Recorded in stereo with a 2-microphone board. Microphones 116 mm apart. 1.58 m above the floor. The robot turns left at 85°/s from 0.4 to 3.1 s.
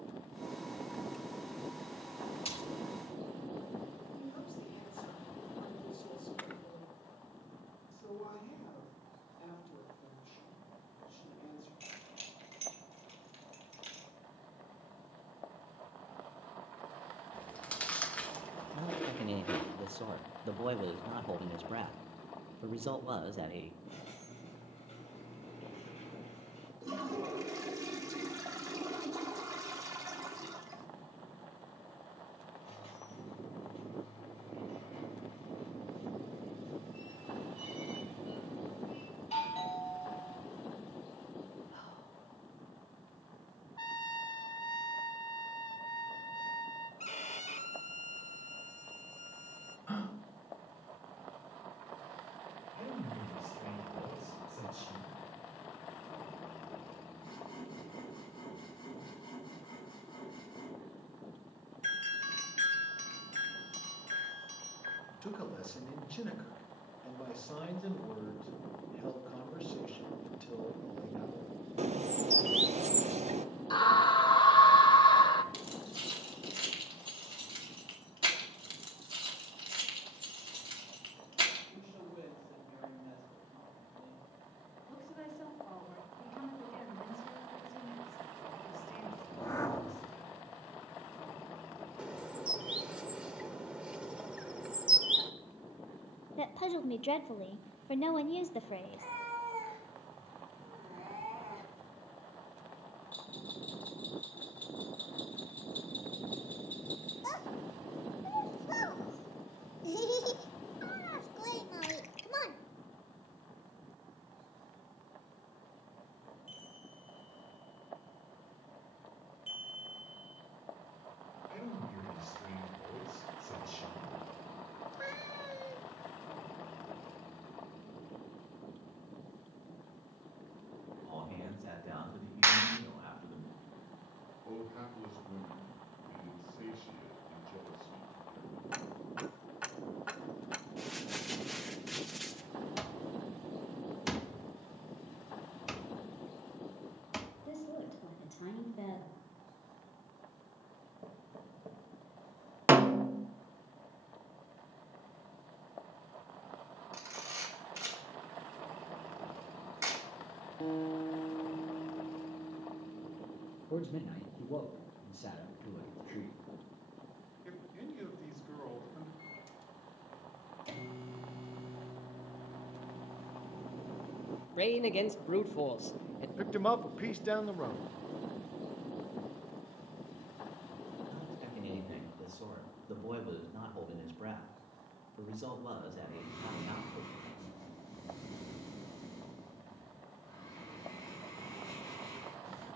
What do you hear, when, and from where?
2.5 s a splash: 55° left (ahead or behind), 1.4 m; by 2.8 s 50° left (ahead or behind), 1.4 m
4.1 s a woman speaking: 50° left (ahead or behind), 5.5 m
6.4 s a camera shutter: 15° left (ahead or behind), 0.6 m
7.9 s a woman speaking: 55° left (ahead or behind), 4 m
11.8 s keys jangling: 70° right (ahead or behind), 3 m
17.3 s chewing: 10° left (ahead or behind), 0.9 m
18.7 s a man speaking: 55° right (ahead or behind), 0.8 m
23.9 s a squeak: 75° left (ahead or behind), 5 m
26.8 s a toilet flushing: 30° right (ahead or behind), 1.4 m
32.6 s a squeak: 65° left (ahead or behind), 2.5 m
39.2 s a doorbell: 75° left (ahead or behind), 7 m
41.7 s whispering: 80° left, 1.5 m
43.8 s a trumpet: 40° left (ahead or behind), 0.7 m
47.0 s a violin: 80° left, 0.6 m
49.9 s a gasp: 20° left (ahead or behind), 1.7 m
52.8 s a man speaking: 75° right (ahead or behind), 6.5 m
57.2 s sawing: 40° left (ahead or behind), 7.5 m
61.8 s a doorbell: 80° right, 1.9 m
65.1 s a man speaking: 10° left (ahead or behind), 2.5 m
71.8 s a bird: 70° right (ahead or behind), 0.5 m
73.7 s a scream: 45° left (ahead or behind), 0.6 m
75.5 s keys jangling: 50° right (ahead or behind), 2 m
81.7 s a woman speaking: 50° right (ahead or behind), 4 m
84.9 s a woman speaking: centre (ahead or behind), 4 m
89.3 s a whoosh: 30° left (ahead or behind), 1.2 m
92.0 s a bird: 10° right (ahead or behind), 1.3 m
96.4 s a woman speaking: 60° left (ahead or behind), 0.6 m
98.9 s a cat meowing: 60° right (ahead or behind), 3.5 m
103.1 s a bell: 15° left (ahead or behind), 1.7 m
107.2 s a child speaking: 30° left (ahead or behind), 0.8 m
111.8 s a splash: 75° left (ahead or behind), 0.7 m
116.5 s a chime: 60° left (ahead or behind), 3 m
121.5 s a man speaking: 5° right (ahead or behind), 5 m
124.9 s a cat meowing: 30° right (ahead or behind), 1.0 m
131.0 s a man speaking: 75° right (ahead or behind), 2.5 m
132.4 s a clap: 20° right (ahead or behind), 0.6 m
134.4 s a man speaking: 40° right (ahead or behind), 4 m
138.7 s ticking: 10° right (ahead or behind), 0.7 m
140.8 s crumpling: centre (ahead or behind), 1.1 m
142.8 s an alarm clock: 5° right (ahead or behind), 1.1 m
147.4 s a woman speaking: 65° left (ahead or behind), 2.0 m
151.0 s knocking: 70° right (ahead or behind), 1.8 m
152.7 s a snare drum: 20° right (ahead or behind), 0.7 m
156.9 s a camera shutter: 25° right (ahead or behind), 4.5 m
160.6 s a guitar: 45° left (ahead or behind), 0.9 m
163.7 s a man speaking: 60° left (ahead or behind), 1.1 m
167.4 s a man speaking: 5° right (ahead or behind), 3.5 m
169.2 s a microwave: 55° right (ahead or behind), 2 m
174.6 s a man speaking: 75° left (ahead or behind), 0.7 m
176.4 s a man speaking: 10° left (ahead or behind), 0.6 m
181.1 s a man speaking: 85° right, 2.5 m
186.0 s breathing: 35° left (ahead or behind), 4 m